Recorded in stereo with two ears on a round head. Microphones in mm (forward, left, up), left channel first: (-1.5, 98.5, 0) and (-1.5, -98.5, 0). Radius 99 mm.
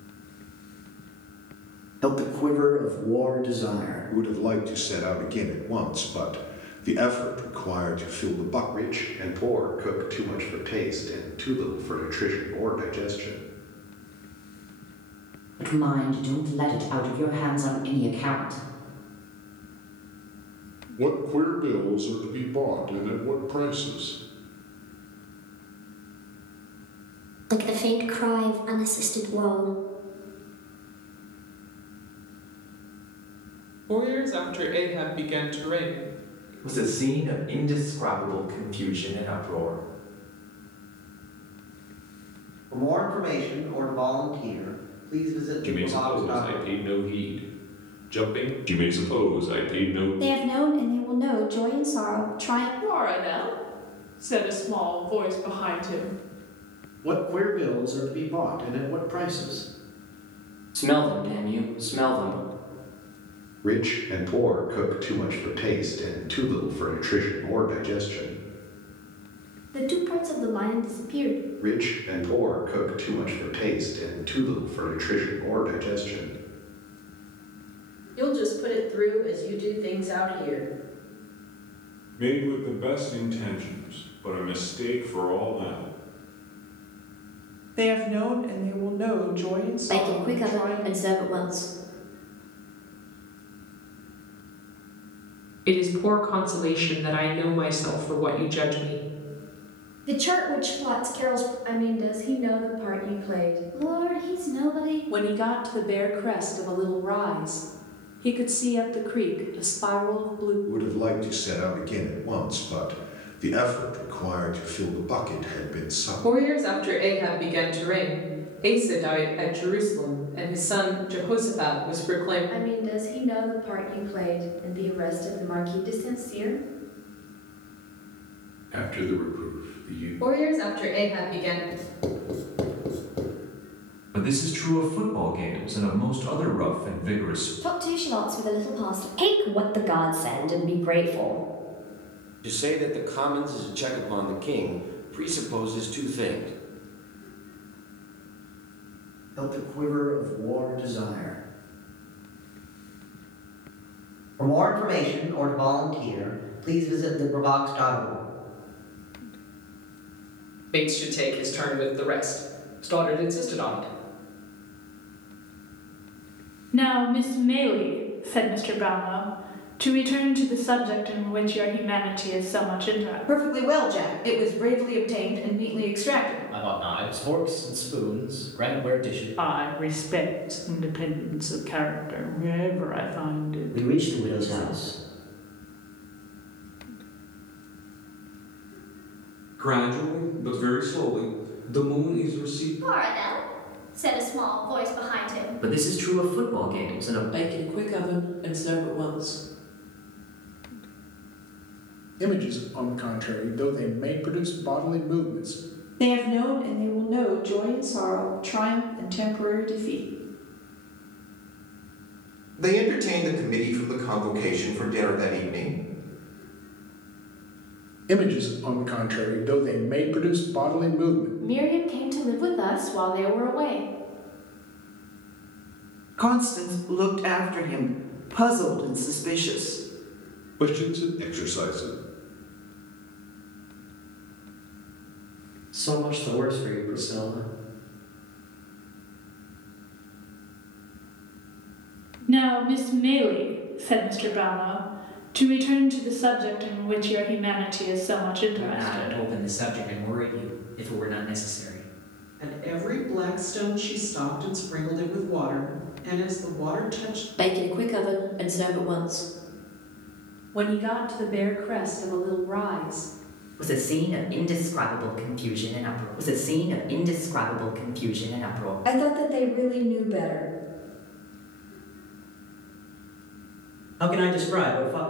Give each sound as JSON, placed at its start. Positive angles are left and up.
{"t": 2.0, "sound": "a man speaking", "side_deg": 5, "distance_m": 0.6}
{"t": 4.1, "sound": "a man speaking", "side_deg": 35, "distance_m": 0.7}
{"t": 8.7, "sound": "a man speaking", "side_deg": -15, "distance_m": 0.9}
{"t": 15.6, "sound": "a woman speaking", "side_deg": 25, "distance_m": 0.9}
{"t": 21.0, "sound": "a man speaking", "side_deg": -25, "distance_m": 0.7}
{"t": 27.5, "sound": "a woman speaking", "side_deg": -40, "distance_m": 0.8}
{"t": 33.9, "sound": "a woman speaking", "side_deg": -25, "distance_m": 0.6}
{"t": 36.6, "sound": "a man speaking", "side_deg": -30, "distance_m": 1.3}
{"t": 42.7, "sound": "a man speaking", "side_deg": -25, "distance_m": 1.9}
{"t": 45.6, "sound": "a man speaking", "side_deg": 50, "distance_m": 1.1}
{"t": 48.7, "sound": "a man speaking", "side_deg": 30, "distance_m": 0.9}
{"t": 50.2, "sound": "a woman speaking", "side_deg": 20, "distance_m": 0.6}
{"t": 52.8, "sound": "a woman speaking", "side_deg": 35, "distance_m": 0.9}
{"t": 57.0, "sound": "a man speaking", "side_deg": -5, "distance_m": 1.0}
{"t": 60.8, "sound": "a man speaking", "side_deg": 20, "distance_m": 1.0}
{"t": 63.6, "sound": "a man speaking", "side_deg": 20, "distance_m": 0.8}
{"t": 69.7, "sound": "a woman speaking", "side_deg": 0, "distance_m": 1.1}
{"t": 71.6, "sound": "a man speaking", "side_deg": -40, "distance_m": 1.4}
{"t": 78.2, "sound": "a woman speaking", "side_deg": 45, "distance_m": 1.9}
{"t": 82.2, "sound": "a man speaking", "side_deg": 25, "distance_m": 1.2}
{"t": 87.8, "sound": "a woman speaking", "side_deg": -10, "distance_m": 0.7}
{"t": 89.9, "sound": "a woman speaking", "side_deg": -10, "distance_m": 0.7}
{"t": 95.7, "sound": "a woman speaking", "side_deg": 20, "distance_m": 1.1}
{"t": 100.1, "sound": "a woman speaking", "side_deg": -30, "distance_m": 0.9}
{"t": 101.7, "sound": "a woman speaking", "side_deg": -45, "distance_m": 1.5}
{"t": 103.7, "sound": "a woman speaking", "side_deg": -15, "distance_m": 0.6}
{"t": 105.1, "sound": "a woman speaking", "side_deg": 20, "distance_m": 0.7}
{"t": 110.7, "sound": "a man speaking", "side_deg": 45, "distance_m": 1.0}
{"t": 116.2, "sound": "a woman speaking", "side_deg": -10, "distance_m": 1.0}
{"t": 122.5, "sound": "a woman speaking", "side_deg": 60, "distance_m": 1.4}
{"t": 128.7, "sound": "a man speaking", "side_deg": -25, "distance_m": 1.7}
{"t": 130.2, "sound": "a woman speaking", "side_deg": 50, "distance_m": 1.7}
{"t": 131.7, "sound": "writing", "side_deg": 25, "distance_m": 0.7}
{"t": 134.1, "sound": "a man speaking", "side_deg": -5, "distance_m": 1.9}
{"t": 137.6, "sound": "a woman speaking", "side_deg": 20, "distance_m": 0.6}
{"t": 139.2, "sound": "a woman speaking", "side_deg": -30, "distance_m": 0.7}
{"t": 142.4, "sound": "a man speaking", "side_deg": -30, "distance_m": 0.6}
{"t": 149.4, "sound": "a man speaking", "side_deg": 10, "distance_m": 1.8}
{"t": 154.4, "sound": "a man speaking", "side_deg": 40, "distance_m": 1.7}
{"t": 160.7, "sound": "a man speaking", "side_deg": 60, "distance_m": 1.7}
{"t": 166.7, "sound": "a woman speaking", "side_deg": 10, "distance_m": 0.7}
{"t": 173.3, "sound": "a woman speaking", "side_deg": 15, "distance_m": 0.8}
{"t": 176.5, "sound": "a man speaking", "side_deg": -30, "distance_m": 0.7}
{"t": 179.4, "sound": "a woman speaking", "side_deg": 5, "distance_m": 0.6}
{"t": 183.7, "sound": "a man speaking", "side_deg": -15, "distance_m": 1.9}
{"t": 189.6, "sound": "a man speaking", "side_deg": 50, "distance_m": 1.8}
{"t": 192.8, "sound": "a woman speaking", "side_deg": -45, "distance_m": 1.1}
{"t": 195.6, "sound": "a man speaking", "side_deg": -55, "distance_m": 1.3}
{"t": 197.3, "sound": "a woman speaking", "side_deg": 25, "distance_m": 1.1}
{"t": 202.2, "sound": "a man speaking", "side_deg": 20, "distance_m": 0.6}
{"t": 206.0, "sound": "a woman speaking", "side_deg": 25, "distance_m": 0.7}
{"t": 212.6, "sound": "a man speaking", "side_deg": -15, "distance_m": 1.0}
{"t": 218.1, "sound": "a man speaking", "side_deg": -5, "distance_m": 0.8}
{"t": 221.4, "sound": "a woman speaking", "side_deg": 15, "distance_m": 0.7}
{"t": 226.2, "sound": "a woman speaking", "side_deg": -10, "distance_m": 0.6}
{"t": 230.6, "sound": "a man speaking", "side_deg": 30, "distance_m": 0.8}
{"t": 235.7, "sound": "a man speaking", "side_deg": -5, "distance_m": 1.6}
{"t": 242.3, "sound": "a woman speaking", "side_deg": -30, "distance_m": 0.9}
{"t": 248.5, "sound": "a man speaking", "side_deg": 50, "distance_m": 1.8}
{"t": 252.4, "sound": "a woman speaking", "side_deg": -35, "distance_m": 1.7}
{"t": 257.4, "sound": "a woman speaking", "side_deg": 30, "distance_m": 0.9}
{"t": 260.5, "sound": "a woman speaking", "side_deg": 5, "distance_m": 1.3}
{"t": 263.6, "sound": "a man speaking", "side_deg": 55, "distance_m": 1.3}
{"t": 266.2, "sound": "a man speaking", "side_deg": 30, "distance_m": 1.1}
{"t": 268.9, "sound": "a woman speaking", "side_deg": 25, "distance_m": 0.9}
{"t": 274.0, "sound": "a man speaking", "side_deg": -5, "distance_m": 1.8}